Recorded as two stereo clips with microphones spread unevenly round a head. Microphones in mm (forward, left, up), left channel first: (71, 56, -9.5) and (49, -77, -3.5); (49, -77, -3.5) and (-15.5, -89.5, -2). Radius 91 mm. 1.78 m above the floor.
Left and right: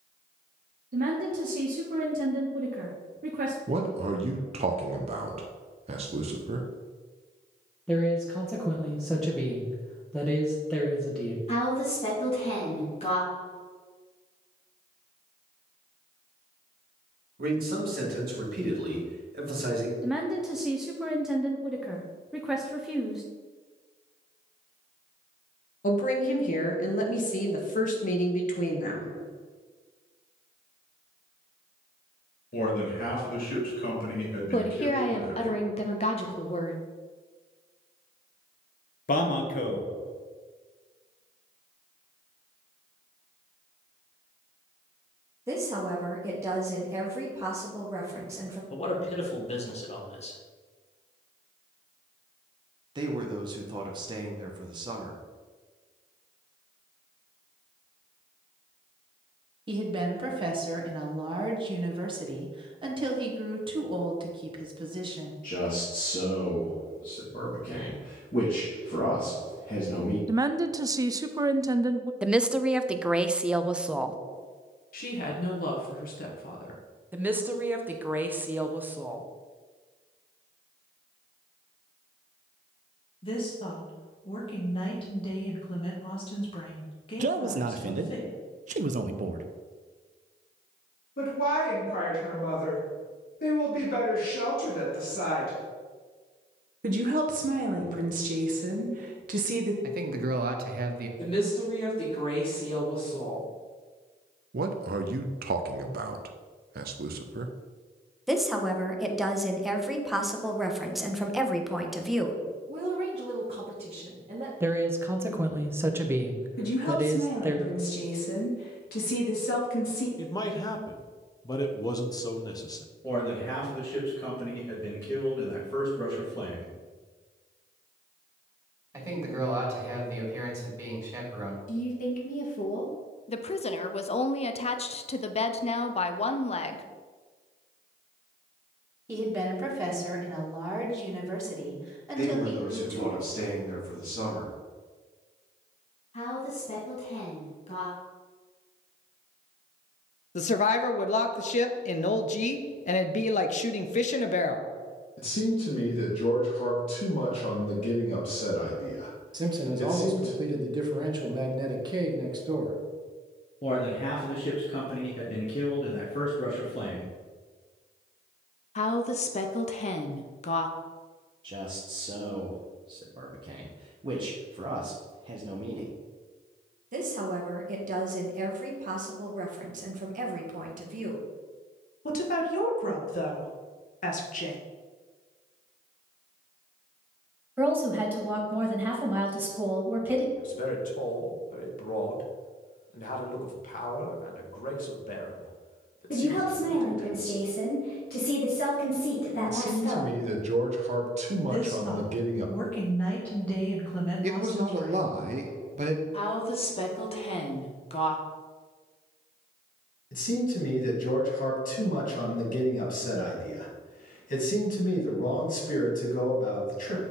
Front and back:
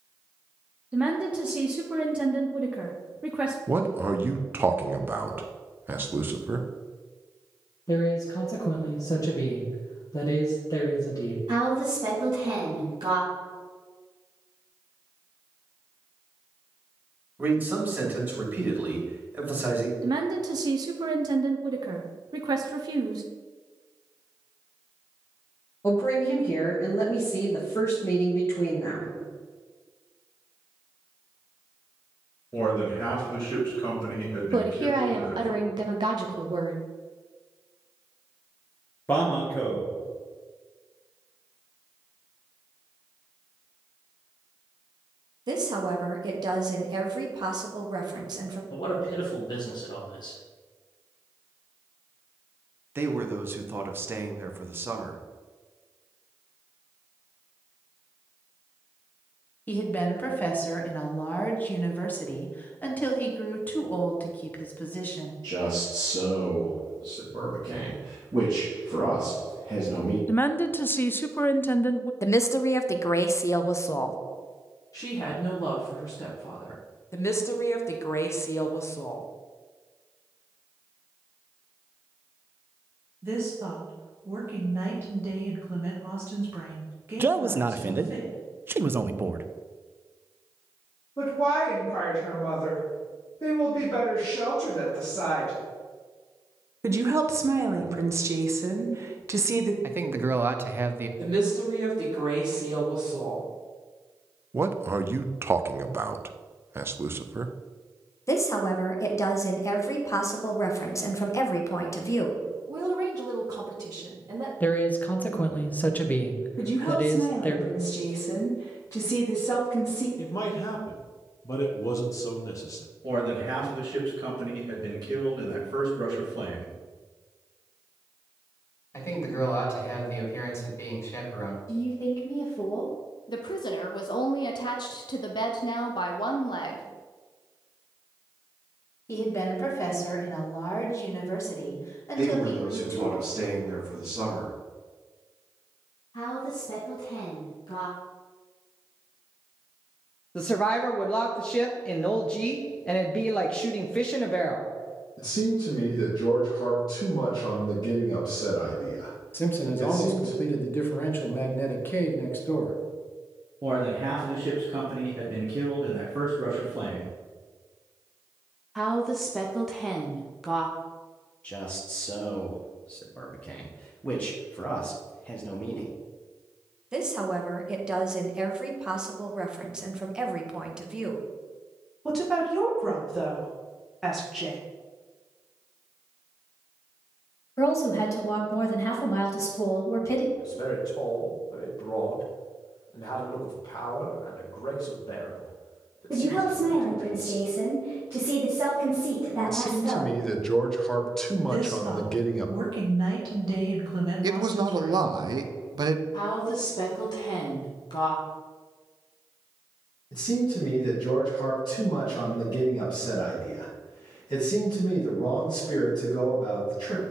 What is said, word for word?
Demanded to see Superintendent Whitaker. Request. What are you talking about? Asked Lucifer. There is consequently such a being. That is, there is a deed. How the speckled hen got. Read some sentence repeatedly, emphasizing. Demanded to see Superintendent Whitaker. Request refused. Well, bring him here and let me see the first meeting between them. More than half of the ship's company had been. But here I am uttering demagogical word. Bamako. This, however, it does in every possible reference and from. What a pitiful business it all is. They were those who thought of staying there for the summer. He had been a professor in a large university until he grew too old to keep his position. Just so, said Barbicane, which, for us, has no meaning. Demanded to see Superintendent. The mystery of the Gray Seal was solved. She had no love for her stepfather. The mystery of the Gray Seal was solved. This thought, working night and day in Clement Austin's brain. Joe was not offended. She was only bored. But why, inquired her mother? They will be better sheltered at the side. Could you help smiling, Prince Jason, to see the... I think the girl ought to have the... The mystery of the Gray Seal was solved. What are you talking about? Asked Lucifer. This, however, it does in every possible reference and from every point of view. We'll arrange a little competition and let... There is consequently such a being. Could you help that is there... Prince Jason, to see the self-conceit... It might happen, but it wasn't so necessary. More than half of the ship's company had been killed in that first rush of flame. I think the girl ought to have the appearance of being chaperoned. Do you think me a fool? The prisoner was only attached to the bed now by one leg. He had been a professor in a large university until they were he... those who thought of staying there for the summer. How the speckled hen got... The survivor would lock the ship in an old jeep, and it'd be like shooting fish in a barrel. It seemed to me that George harped too much on the getting upset idea. Simpson has almost completed the differential magnetic cave next door. More than half of the ship's company had been killed in that first rush of flame. How the speckled hen got... Just so, said Barbicane, which, for us, has no meaning. This, however, it does in every possible reference and from every point of view. What about your grub, though? Asked Jane. Girls who had to walk more than half a mile to school were pitied. He was very tall, very broad, and had a look of power and a grace of bearing. Could you help smiling, Prince Jason, to see the self-conceit that has felt? It seemed to me that George harped too much this on the getting up. Working night and day in Clement. It was not a lie, but... How the speckled hen got... It seemed to me that George harped too much on the getting upset idea. It seemed to me the wrong spirit to go about the trip.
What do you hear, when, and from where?
0.9 s a woman speaking: 95° right, 0.9 m
3.7 s a man speaking: 120° right, 0.7 m
7.9 s a man speaking: 10° right, 1.1 m
11.5 s a woman speaking: 135° left, 3 m
17.4 s a man speaking: 105° right, 2.5 m
20.0 s a woman speaking: 175° left, 0.7 m
25.8 s a woman speaking: 75° left, 1.3 m
32.5 s a man speaking: 75° left, 3 m
34.5 s a woman speaking: 140° left, 0.6 m
39.1 s a man speaking: 80° left, 1.2 m
45.5 s a woman speaking: 175° right, 1.3 m
48.7 s a man speaking: 40° left, 1.7 m
53.0 s a man speaking: 135° right, 0.9 m
59.7 s a woman speaking: 50° right, 1.4 m
65.4 s a man speaking: 130° left, 2 m
70.3 s a woman speaking: 40° right, 0.6 m
72.2 s a woman speaking: 20° right, 0.6 m
74.9 s a woman speaking: 75° left, 1.4 m
77.1 s a woman speaking: 25° right, 1.0 m
83.2 s a woman speaking: 130° left, 1.2 m
87.2 s a man speaking: 115° right, 0.6 m
91.2 s a woman speaking: 80° left, 2.5 m
96.8 s a woman speaking: 130° right, 1.1 m
99.8 s a man speaking: 115° right, 0.8 m
101.2 s a woman speaking: 145° left, 2 m
104.5 s a man speaking: 115° right, 0.7 m
108.3 s a woman speaking: 15° right, 1.1 m
112.7 s a woman speaking: 150° right, 1.4 m
114.6 s a man speaking: 40° right, 0.9 m
116.6 s a woman speaking: 85° left, 2.5 m
120.2 s a man speaking: 25° left, 0.8 m
123.0 s a man speaking: 155° left, 2 m
128.9 s a man speaking: 35° right, 2.5 m
131.7 s a woman speaking: 70° left, 1.5 m
133.3 s a woman speaking: 35° left, 0.6 m
139.1 s a woman speaking: 35° right, 2.0 m
142.2 s a man speaking: 125° left, 3 m
146.1 s a woman speaking: 45° left, 2 m
150.3 s a woman speaking: 90° left, 0.6 m
155.2 s a man speaking: 60° left, 1.7 m
159.3 s a man speaking: 45° right, 1.6 m
163.6 s a man speaking: 130° left, 1.1 m
168.8 s a woman speaking: 100° left, 0.6 m
171.4 s a man speaking: 55° right, 1.1 m
176.9 s a woman speaking: 90° right, 1.6 m
182.1 s a woman speaking: 100° left, 1.1 m
187.6 s a woman speaking: 25° right, 2 m
190.4 s a man speaking: 60° left, 1.4 m
196.1 s a woman speaking: 115° left, 1.9 m
199.5 s a man speaking: 70° right, 1.3 m
201.5 s a woman speaking: 165° left, 1.4 m
204.2 s a man speaking: 155° right, 0.7 m
206.1 s a woman speaking: 35° left, 1.5 m
210.1 s a man speaking: 65° left, 2.5 m